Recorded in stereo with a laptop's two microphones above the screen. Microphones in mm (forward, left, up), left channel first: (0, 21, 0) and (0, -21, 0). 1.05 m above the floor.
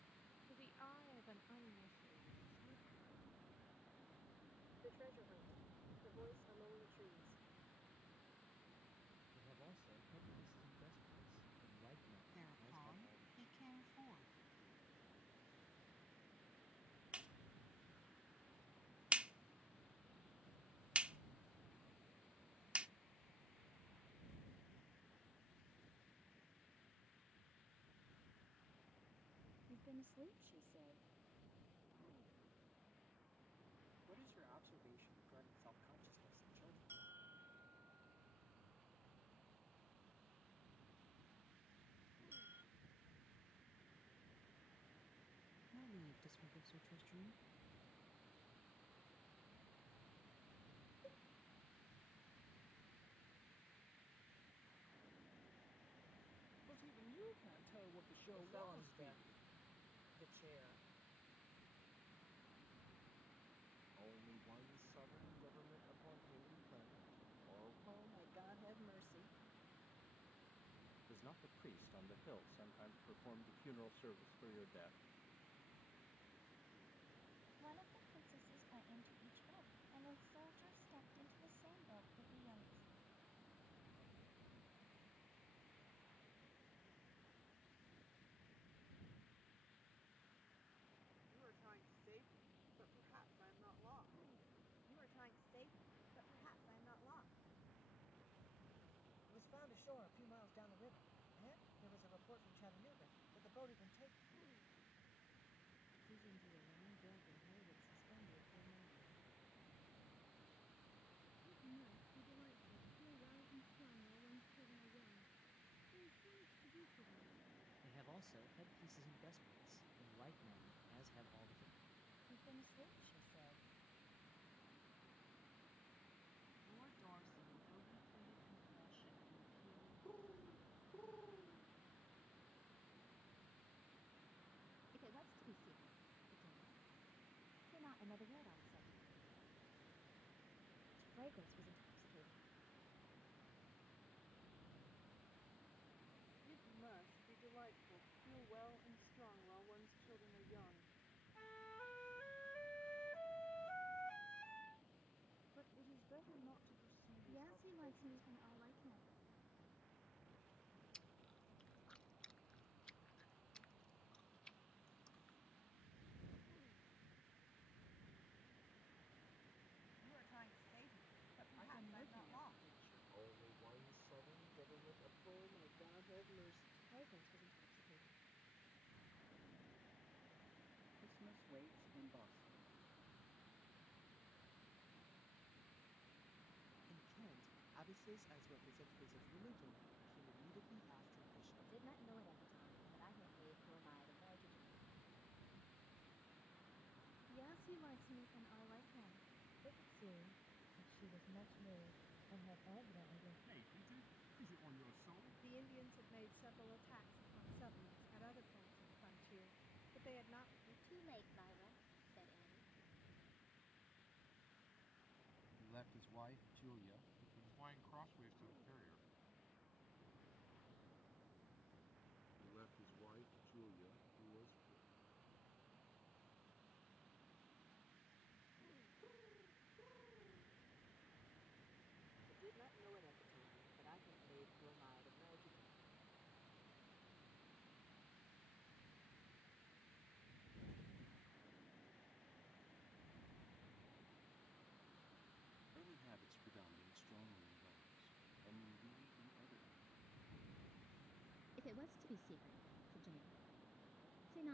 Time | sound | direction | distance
0.5 | a woman speaking | 20° left (ahead or behind) | ?
4.8 | a woman speaking | 70° right (ahead or behind) | ?
9.3 | a man speaking | 30° right (ahead or behind) | ?
12.3 | a woman speaking | centre (ahead or behind) | ?
17.1 | a clap | 30° right (ahead or behind) | ?
29.7 | a woman speaking | 60° right (ahead or behind) | ?
34.1 | a man speaking | 75° right (ahead or behind) | ?
36.9 | a bell | 70° right (ahead or behind) | ?
45.7 | a woman speaking | 15° left (ahead or behind) | ?
51.0 | a cowbell | 70° left (ahead or behind) | ?
56.6 | a man speaking | 50° left (ahead or behind) | ?
58.4 | a woman speaking | 80° right | ?
64.0 | a man speaking | 70° right (ahead or behind) | ?
67.8 | a woman speaking | 80° right | ?
71.1 | a man speaking | 65° left (ahead or behind) | ?
77.6 | a woman speaking | 60° right (ahead or behind) | ?
91.3 | a woman speaking | 85° right | ?
94.9 | a woman speaking | 70° left (ahead or behind) | ?
99.3 | a man speaking | 85° left | ?
106.0 | a woman speaking | 85° left | ?
111.4 | a woman speaking | 45° left (ahead or behind) | ?
117.8 | a man speaking | 5° left (ahead or behind) | ?
122.3 | a woman speaking | 40° left (ahead or behind) | ?
126.7 | a woman speaking | 20° left (ahead or behind) | ?
130.1 | a bird | 35° left (ahead or behind) | ?
134.9 | a woman speaking | 35° right (ahead or behind) | ?
141.0 | a woman speaking | 65° right (ahead or behind) | ?
146.4 | a woman speaking | 50° left (ahead or behind) | ?
151.3 | a flute | 30° left (ahead or behind) | ?
155.6 | a woman speaking | 55° left (ahead or behind) | ?
157.3 | a woman speaking | 75° right (ahead or behind) | ?
160.9 | chewing | 20° left (ahead or behind) | ?
170.0 | a woman speaking | 80° left | ?
171.6 | a woman speaking | 55° left (ahead or behind) | ?
173.1 | a man speaking | 70° right (ahead or behind) | ?
175.2 | a woman speaking | centre (ahead or behind) | ?
176.7 | a woman speaking | 35° right (ahead or behind) | ?
181.0 | a man speaking | 75° right (ahead or behind) | ?
186.9 | a woman speaking | 5° right (ahead or behind) | ?
191.6 | a woman speaking | 40° left (ahead or behind) | ?
197.3 | a woman speaking | 55° left (ahead or behind) | ?
199.6 | a woman speaking | 35° left (ahead or behind) | ?
203.5 | a man speaking | 85° right | ?
205.4 | a woman speaking | 40° left (ahead or behind) | ?
210.7 | a woman speaking | 45° left (ahead or behind) | ?
215.6 | a man speaking | 45° left (ahead or behind) | ?
217.4 | a man speaking | 25° left (ahead or behind) | ?
222.4 | a man speaking | 65° left (ahead or behind) | ?
229.0 | a bird | 15° right (ahead or behind) | ?
232.3 | a woman speaking | 45° right (ahead or behind) | ?
245.8 | a man speaking | 15° right (ahead or behind) | ?
251.6 | a woman speaking | 5° left (ahead or behind) | ?